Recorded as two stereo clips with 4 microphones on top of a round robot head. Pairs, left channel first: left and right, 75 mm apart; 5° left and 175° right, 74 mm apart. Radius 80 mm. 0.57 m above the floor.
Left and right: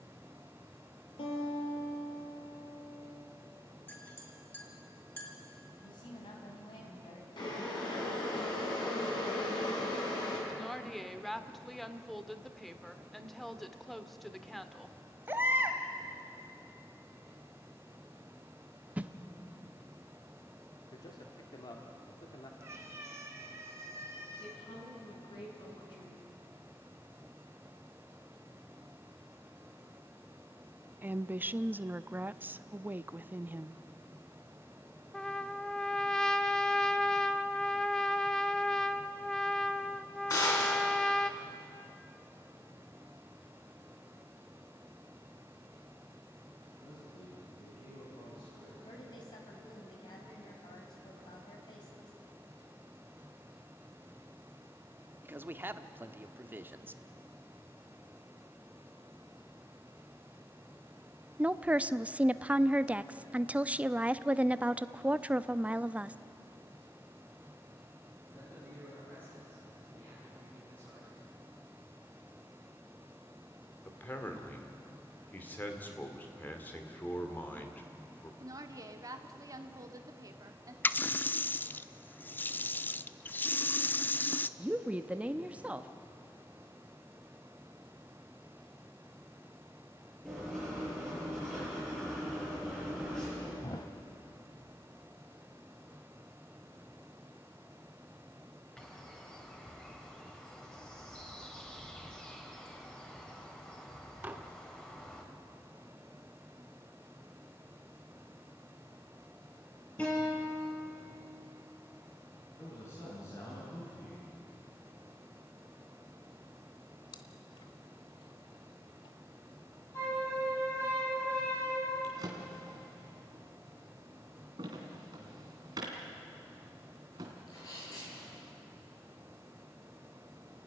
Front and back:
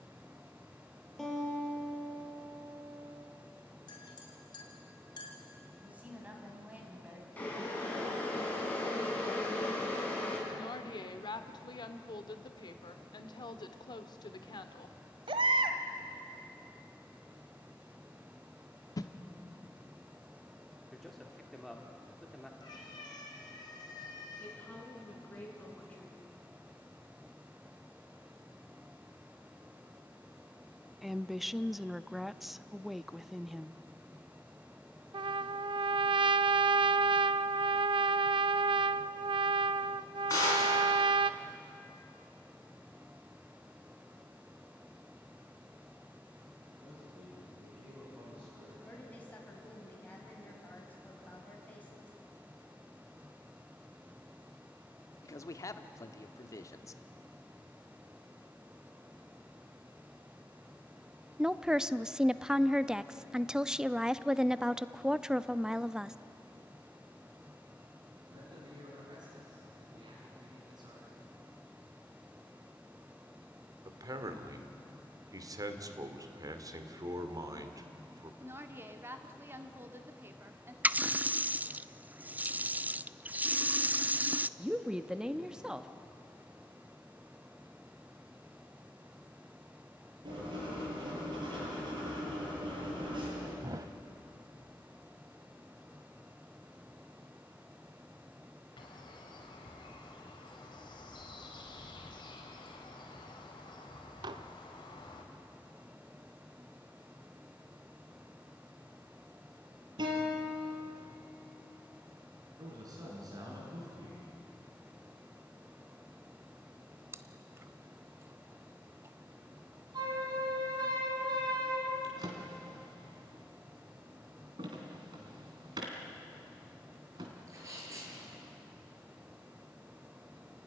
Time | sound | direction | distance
1.2 | a guitar | 90° left | 5 m
3.9 | a clink | 30° left | 5 m
5.8 | a woman speaking | 115° left | 3.5 m
7.4 | boiling | 75° left | 7 m
10.5 | a woman speaking | straight ahead | 1.6 m
15.3 | a baby crying | 160° right | 1.1 m
19.0 | a whoosh | 20° right | 0.9 m
20.9 | a man speaking | 95° left | 1.8 m
22.6 | a cat meowing | 35° right | 3 m
24.4 | a woman speaking | 75° left | 6 m
31.0 | a woman speaking | 90° right | 0.6 m
35.1 | a trumpet | 175° left | 0.6 m
40.3 | a gunshot | 50° left | 7.5 m
46.8 | a man speaking | 115° left | 7 m
48.8 | a woman speaking | 75° left | 4.5 m
55.2 | a man speaking | 30° right | 1.2 m
61.4 | a woman speaking | 115° right | 0.6 m
68.3 | a man speaking | 165° left | 6.5 m
73.8 | a man speaking | 155° left | 2 m
78.4 | a woman speaking | 120° right | 1.8 m
80.8 | a running tap | 135° left | 0.6 m
84.6 | a woman speaking | 115° right | 0.8 m
90.2 | writing | 175° left | 9 m
93.6 | a thud | 145° left | 0.8 m
98.8 | a bird | 10° left | 3.5 m
104.2 | dishes clattering | 160° right | 1.0 m
110.0 | a guitar | 165° left | 5.5 m
112.6 | a man speaking | 150° left | 7 m
117.1 | chewing | 130° left | 0.9 m
119.9 | a flute | 155° left | 7 m
122.0 | a drawer | 135° right | 2.5 m
127.5 | a sneeze | 140° left | 10 m